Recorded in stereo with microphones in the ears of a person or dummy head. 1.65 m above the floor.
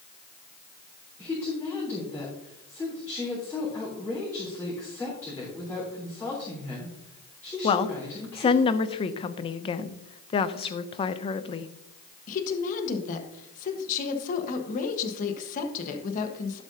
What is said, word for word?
He demanded that, since she had so outrageously accepted it without consulting him, she should well, write and send number three company again, the officer replied hurriedly. He demanded that, since she had so outrageously accepted it without consulting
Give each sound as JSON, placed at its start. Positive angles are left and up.
{"t": 1.2, "sound": "a woman speaking", "side_deg": 5, "distance_m": 3.0}
{"t": 7.6, "sound": "a woman speaking", "side_deg": 20, "distance_m": 0.5}
{"t": 12.3, "sound": "a woman speaking", "side_deg": 45, "distance_m": 1.2}